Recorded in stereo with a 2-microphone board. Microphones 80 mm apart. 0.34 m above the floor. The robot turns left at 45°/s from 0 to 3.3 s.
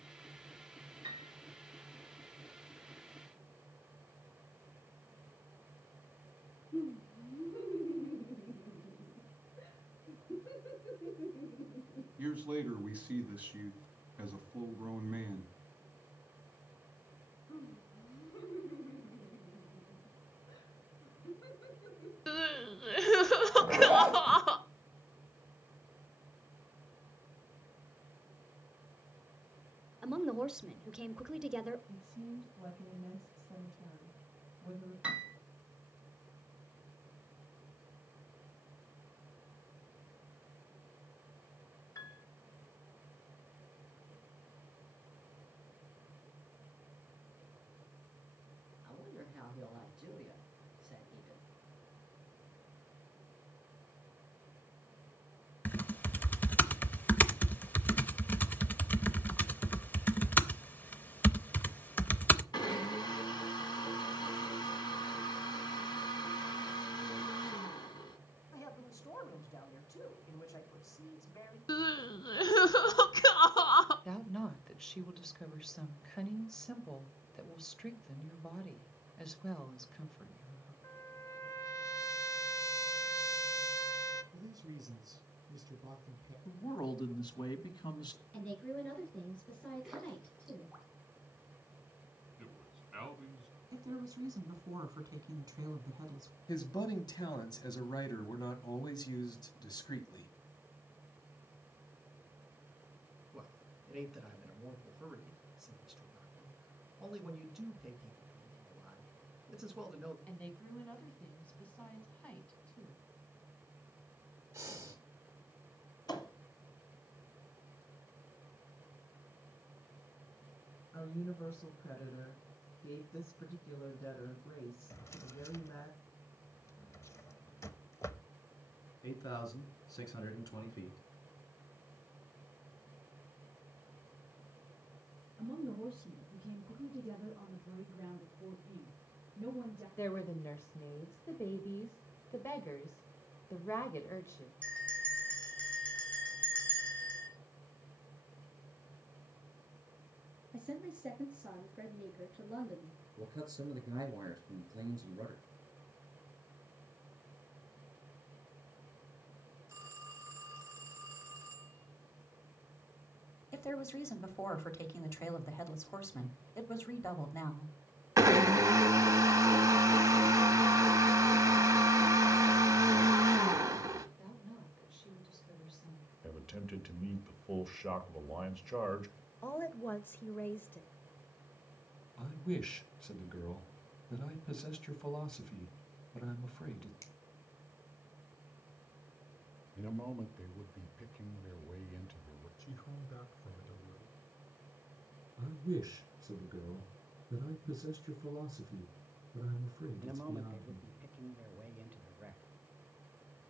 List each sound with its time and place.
1.0 s a piano: 70° right (ahead or behind), 2.5 m; by 1.3 s 85° right, 2.5 m
6.7 s laughter: 30° left (ahead or behind), 4.5 m
12.2 s a man speaking: 20° right (ahead or behind), 2.5 m
17.5 s laughter: 60° left (ahead or behind), 3 m
22.3 s crying: 5° left (ahead or behind), 0.8 m
23.6 s a zipper: 15° right (ahead or behind), 2 m
30.0 s a woman speaking: 10° right (ahead or behind), 1.0 m
31.9 s a woman speaking: 5° right (ahead or behind), 7 m
35.0 s a piano: 15° right (ahead or behind), 2.5 m
42.0 s a piano: 45° left (ahead or behind), 2.5 m
48.8 s a woman speaking: 10° right (ahead or behind), 5.5 m
55.6 s typing on a keyboard: 25° left (ahead or behind), 0.6 m
62.5 s a blender: 65° left (ahead or behind), 3 m
68.5 s a man speaking: 45° left (ahead or behind), 2 m
71.7 s crying: 60° left (ahead or behind), 0.6 m
74.0 s a woman speaking: 5° left (ahead or behind), 1.4 m
80.8 s a trumpet: 45° left (ahead or behind), 0.9 m
84.3 s a man speaking: 55° right (ahead or behind), 3.5 m
86.5 s a man speaking: 65° left (ahead or behind), 2.5 m
88.3 s a woman speaking: 15° left (ahead or behind), 4.5 m
89.8 s a splash: 5° right (ahead or behind), 4 m
92.4 s a man speaking: 5° right (ahead or behind), 3.5 m
93.7 s a woman speaking: 50° right (ahead or behind), 3 m
96.5 s a man speaking: 60° left (ahead or behind), 2 m
103.3 s a man speaking: 5° right (ahead or behind), 3 m
110.3 s a woman speaking: 15° left (ahead or behind), 3 m
114.5 s breathing: 35° right (ahead or behind), 2.5 m
116.1 s a thud: 60° left (ahead or behind), 2.5 m
120.9 s a woman speaking: 30° left (ahead or behind), 3 m
124.9 s a drawer: 35° left (ahead or behind), 0.6 m
129.0 s a man speaking: 50° left (ahead or behind), 4 m
135.4 s a woman speaking: 20° right (ahead or behind), 4 m
140.0 s a woman speaking: 35° left (ahead or behind), 1.5 m
144.6 s a bell: 15° left (ahead or behind), 3 m
150.5 s a woman speaking: 15° right (ahead or behind), 6 m
153.2 s a man speaking: 55° right (ahead or behind), 4.5 m
159.7 s a phone ringing: 35° right (ahead or behind), 3.5 m
163.5 s a woman speaking: 35° left (ahead or behind), 2.0 m
168.2 s a blender: 45° right (ahead or behind), 1.0 m
174.2 s a woman speaking: 10° right (ahead or behind), 6.5 m
176.2 s a man speaking: 5° right (ahead or behind), 1.6 m
179.4 s a woman speaking: 25° left (ahead or behind), 0.9 m
182.2 s a man speaking: 5° left (ahead or behind), 2.5 m
187.0 s a finger snap: 35° left (ahead or behind), 1.9 m
189.8 s a man speaking: centre (ahead or behind), 1.0 m
192.6 s a man speaking: 50° left (ahead or behind), 2.5 m
195.4 s a man speaking: 50° right (ahead or behind), 5 m
200.0 s a man speaking: 20° right (ahead or behind), 1.0 m